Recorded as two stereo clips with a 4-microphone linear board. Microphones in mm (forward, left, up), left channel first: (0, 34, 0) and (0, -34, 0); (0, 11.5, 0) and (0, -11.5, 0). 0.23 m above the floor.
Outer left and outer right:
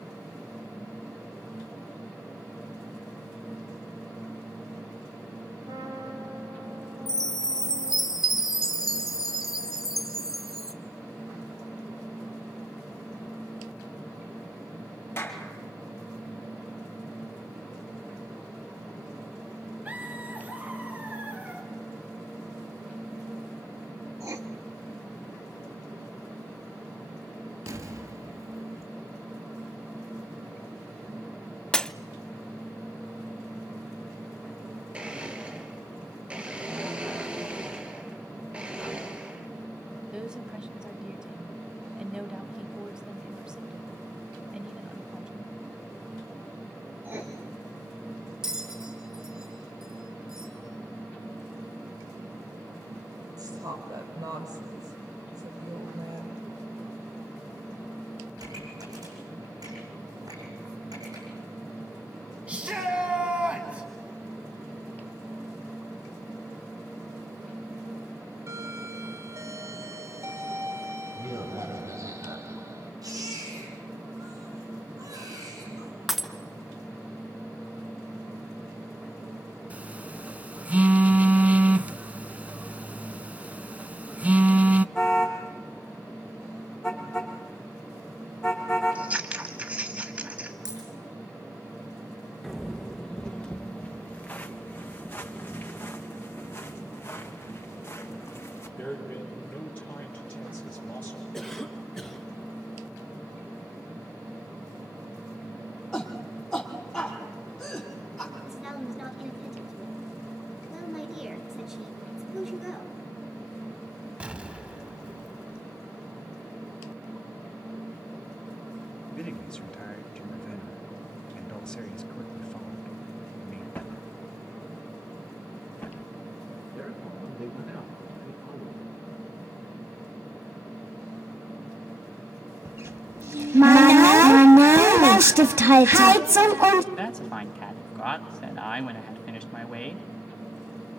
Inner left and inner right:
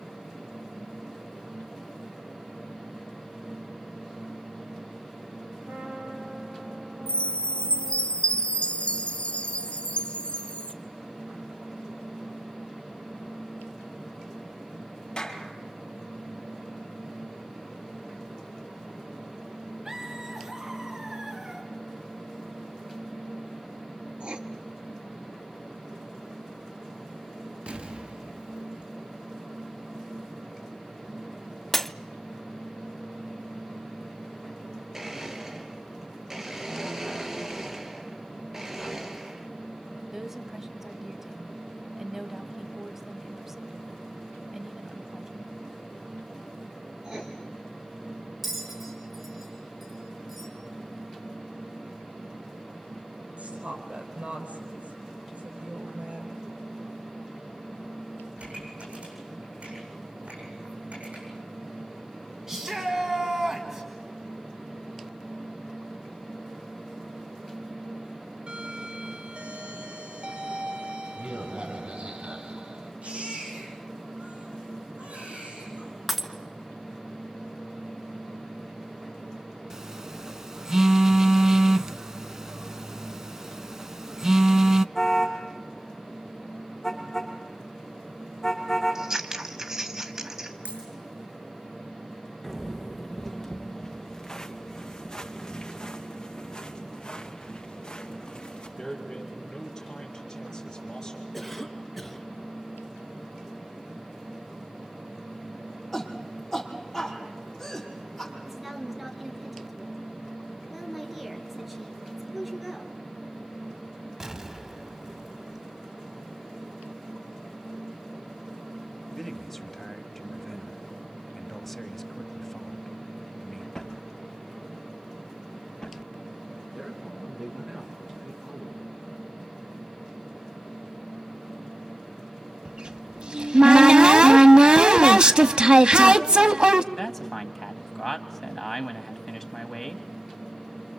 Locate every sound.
5.7 s a trumpet: 75° right (ahead or behind), 4.5 m
7.1 s a chime: 65° left (ahead or behind), 0.8 m
15.2 s a clap: 35° left (ahead or behind), 4 m
19.9 s laughter: 25° right (ahead or behind), 4 m
24.2 s writing: 55° right (ahead or behind), 1.2 m
27.7 s an explosion: 55° right (ahead or behind), 2 m
31.7 s breaking glass: 15° left (ahead or behind), 0.6 m
34.9 s a blender: 20° right (ahead or behind), 3 m
40.1 s a woman speaking: 10° right (ahead or behind), 1.1 m
47.0 s writing: 30° right (ahead or behind), 6 m
48.4 s a bell: 10° right (ahead or behind), 4 m
53.4 s a woman speaking: 75° right (ahead or behind), 5.5 m
58.4 s a pop: 70° right (ahead or behind), 8 m
62.5 s a shout: 20° right (ahead or behind), 1.7 m
68.5 s a doorbell: 50° right (ahead or behind), 2 m
73.0 s a baby crying: 70° right (ahead or behind), 9 m
76.1 s breaking glass: 5° right (ahead or behind), 1.9 m
79.7 s a phone buzzing: 25° right (ahead or behind), 0.5 m
85.0 s a car horn: 10° left (ahead or behind), 5.5 m
89.0 s scissors: 20° right (ahead or behind), 1.6 m
90.7 s a dropped coin: 85° right, 7 m
92.4 s footsteps: centre (ahead or behind), 0.9 m; by 98.7 s 40° left (ahead or behind), 4 m
98.8 s a man speaking: 20° left (ahead or behind), 4.5 m
101.3 s a cough: 5° left (ahead or behind), 3.5 m
105.9 s a shout: 10° left (ahead or behind), 6 m
108.4 s a woman speaking: 10° right (ahead or behind), 3 m
114.2 s an explosion: 20° right (ahead or behind), 0.8 m
119.1 s a man speaking: 10° left (ahead or behind), 1.0 m
123.8 s a drawer: 25° left (ahead or behind), 2.5 m
126.7 s a man speaking: 15° right (ahead or behind), 3 m
132.7 s a cupboard door: 45° right (ahead or behind), 0.7 m
136.9 s a man speaking: 15° left (ahead or behind), 1.4 m